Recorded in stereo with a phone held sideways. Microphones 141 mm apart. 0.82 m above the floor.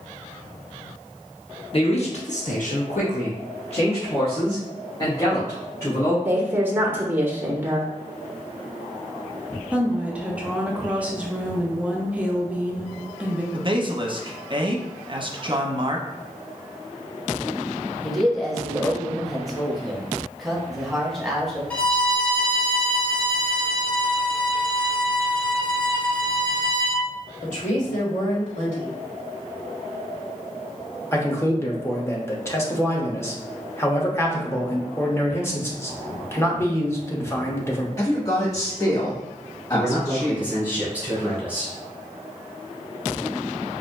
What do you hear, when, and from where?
1.7 s a man speaking: 40° left (ahead or behind), 1.0 m; by 6.2 s 25° left (ahead or behind), 2.5 m
6.2 s a woman speaking: 15° right (ahead or behind), 1.0 m
9.7 s a woman speaking: 10° right (ahead or behind), 0.7 m
13.5 s a man speaking: 35° right (ahead or behind), 0.7 m
18.0 s a man speaking: centre (ahead or behind), 1.4 m
21.7 s a violin: 10° left (ahead or behind), 1.0 m
27.4 s a woman speaking: 65° left (ahead or behind), 1.9 m
31.1 s a man speaking: 20° left (ahead or behind), 1.0 m
38.0 s a man speaking: 20° left (ahead or behind), 1.4 m
39.7 s a man speaking: 15° left (ahead or behind), 2 m